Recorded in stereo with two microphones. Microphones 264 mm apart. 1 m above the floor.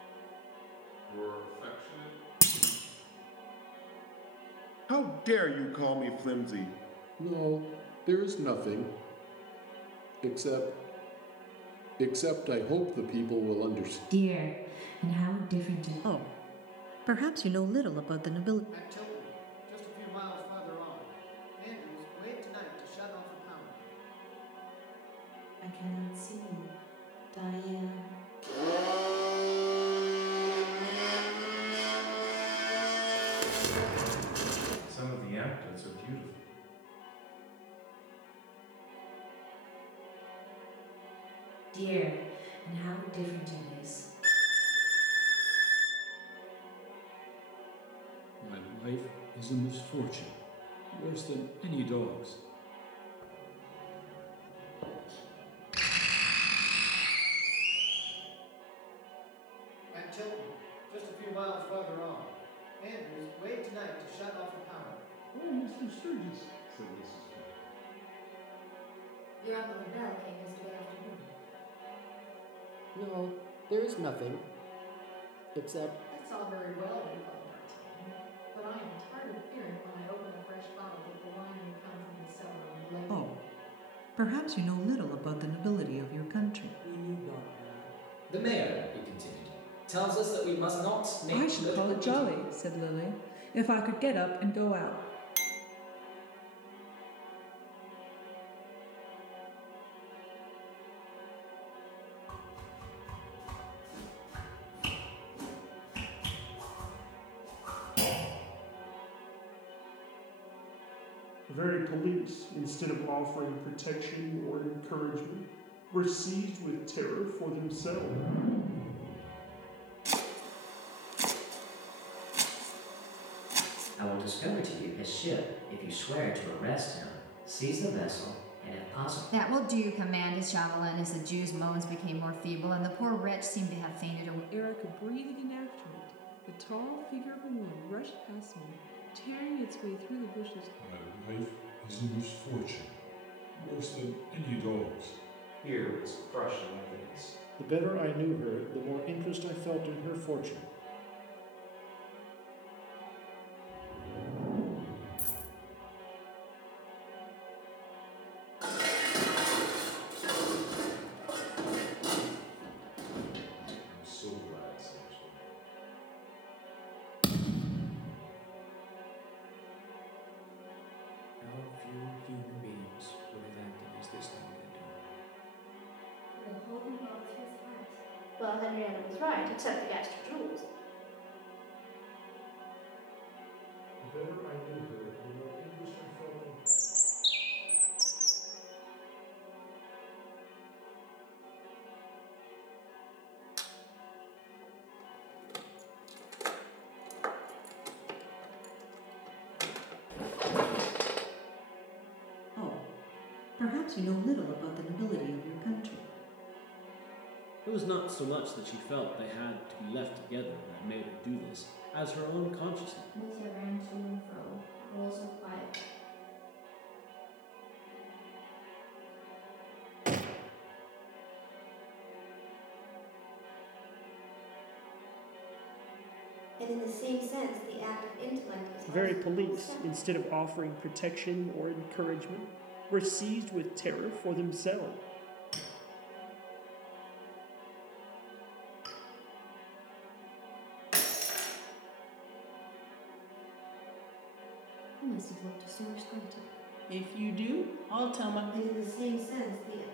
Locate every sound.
1.1 s a man speaking: 90° left, 5 m; by 2.1 s 85° left, 5.5 m
2.4 s a clunk: 10° left (ahead or behind), 0.9 m
4.9 s a man speaking: 50° left (ahead or behind), 0.9 m
7.2 s a man speaking: 40° right (ahead or behind), 1.0 m
14.1 s a woman speaking: 60° right (ahead or behind), 1.1 m
16.0 s a woman speaking: 60° right (ahead or behind), 0.5 m
18.7 s a man speaking: 75° left (ahead or behind), 2 m
25.6 s a woman speaking: 25° left (ahead or behind), 2.5 m
28.4 s a blender: 35° left (ahead or behind), 5 m
33.1 s an explosion: 60° right (ahead or behind), 0.8 m
34.9 s a man speaking: 45° left (ahead or behind), 5.5 m
41.7 s a woman speaking: 55° left (ahead or behind), 6 m
44.2 s a violin: 70° left (ahead or behind), 5 m
48.4 s a man speaking: 45° left (ahead or behind), 1.0 m
53.2 s writing: 65° left (ahead or behind), 1.9 m
59.9 s a man speaking: 80° left, 6 m
65.3 s a man speaking: 50° left (ahead or behind), 1.3 m
69.4 s a woman speaking: 45° left (ahead or behind), 5 m
73.0 s a man speaking: 20° right (ahead or behind), 0.8 m
76.1 s a woman speaking: 70° left (ahead or behind), 4.5 m
83.1 s a woman speaking: 80° right, 1.0 m
86.8 s a woman speaking: 20° right (ahead or behind), 3 m
88.3 s a man speaking: 40° left (ahead or behind), 4.5 m
91.3 s a woman speaking: 35° left (ahead or behind), 0.8 m
95.4 s a clink: 60° right (ahead or behind), 0.8 m
102.3 s a whoosh: 15° left (ahead or behind), 4.5 m
108.0 s a clunk: 60° left (ahead or behind), 3.5 m
111.5 s a man speaking: 20° left (ahead or behind), 1.6 m
117.7 s a whoosh: 55° left (ahead or behind), 0.9 m
120.0 s chopping: 10° right (ahead or behind), 1.1 m
124.0 s a man speaking: 45° left (ahead or behind), 5.5 m
129.3 s a woman speaking: 75° right (ahead or behind), 0.9 m
134.5 s a woman speaking: 65° left (ahead or behind), 1.1 m
140.8 s a man speaking: 40° left (ahead or behind), 2.5 m
145.6 s a man speaking: 15° left (ahead or behind), 5 m
147.6 s a man speaking: 30° right (ahead or behind), 1.4 m
153.7 s a whoosh: 25° right (ahead or behind), 0.6 m
155.2 s a dropped coin: 60° left (ahead or behind), 0.6 m
158.6 s dishes clattering: 15° right (ahead or behind), 1.4 m
163.9 s a man speaking: 75° left (ahead or behind), 3.5 m
167.2 s a thud: 20° left (ahead or behind), 0.7 m
171.4 s a man speaking: 45° left (ahead or behind), 2.5 m
176.4 s a woman speaking: 60° left (ahead or behind), 6.5 m
178.4 s a woman speaking: 15° left (ahead or behind), 4 m
184.0 s a man speaking: 55° left (ahead or behind), 4 m
186.7 s a bird: 45° left (ahead or behind), 0.9 m
193.6 s a squeak: 15° right (ahead or behind), 0.7 m
200.1 s a squeak: 5° left (ahead or behind), 0.6 m
202.6 s a woman speaking: 25° left (ahead or behind), 2 m
207.7 s a man speaking: 45° left (ahead or behind), 1.0 m
213.1 s a woman speaking: 85° left, 4 m
215.7 s a snare drum: 45° left (ahead or behind), 3 m
220.1 s a gunshot: 30° right (ahead or behind), 0.5 m
226.6 s a woman speaking: 25° right (ahead or behind), 3.5 m
228.9 s a man speaking: 30° right (ahead or behind), 0.7 m
235.5 s a clink: 25° right (ahead or behind), 4 m
240.9 s breaking glass: 80° left, 2.5 m
245.0 s a woman speaking: 50° left (ahead or behind), 1.8 m
246.9 s a woman speaking: 30° right (ahead or behind), 1.8 m
248.5 s a woman speaking: 50° left (ahead or behind), 6 m